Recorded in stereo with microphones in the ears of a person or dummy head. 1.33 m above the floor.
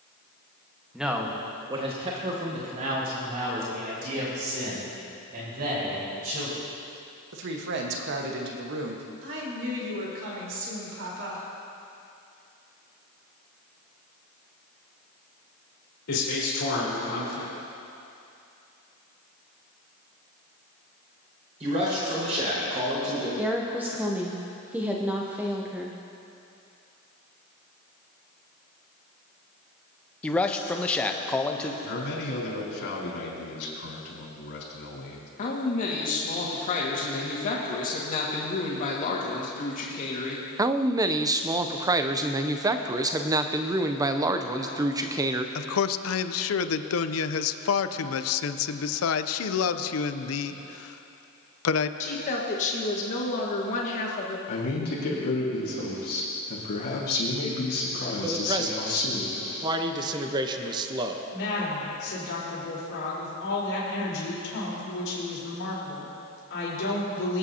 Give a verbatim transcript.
No, what has kept her from the canal till now is the idea of sin, and they, the children. The three friends crowded into the room. I knew you were coming soon, Papa. His face torn with conflict. He rushed from the shack, calling to the... Eric was coming. He had not failed her. He rushed from the shack, calling to... There are many other unfounded ideas current among the rest of L A. How many small proprietors and manufacturers have not been ruined by large ones through chicanery? How many small proprietors and manufacturers have not been ruined by large ones through chicanery? Of course, I am sure that Doña has far too much sense, and besides, she loves you and me. But I... She felt that she was no longer one half of a... I mean to get rid of these hopes, and perhaps you may be surprised to see how soon. Party disintegration was slow. Madam, said Doctor Bullfrog with all that energy of tone for which he was remarkable, I don't believe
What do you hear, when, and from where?
0.9 s a man speaking: centre (ahead or behind), 1.2 m; by 6.5 s 55° right (ahead or behind), 5.5 m
7.3 s a woman speaking: 65° right (ahead or behind), 1.3 m
9.2 s a woman speaking: 75° right (ahead or behind), 4 m
16.1 s a man speaking: 80° left, 3 m
21.6 s a man speaking: 40° right (ahead or behind), 5 m
23.4 s a woman speaking: 5° right (ahead or behind), 0.7 m
30.2 s a man speaking: 10° left (ahead or behind), 0.8 m
31.8 s a man speaking: 85° left, 4 m
35.4 s a man speaking: 45° left (ahead or behind), 1.9 m
40.6 s a man speaking: 15° right (ahead or behind), 0.6 m
45.5 s a man speaking: 75° left (ahead or behind), 0.6 m
52.0 s a woman speaking: 45° left (ahead or behind), 1.5 m
54.5 s a man speaking: 55° left (ahead or behind), 1.6 m
58.2 s a man speaking: 25° right (ahead or behind), 0.9 m
61.3 s a woman speaking: 70° left (ahead or behind), 4.5 m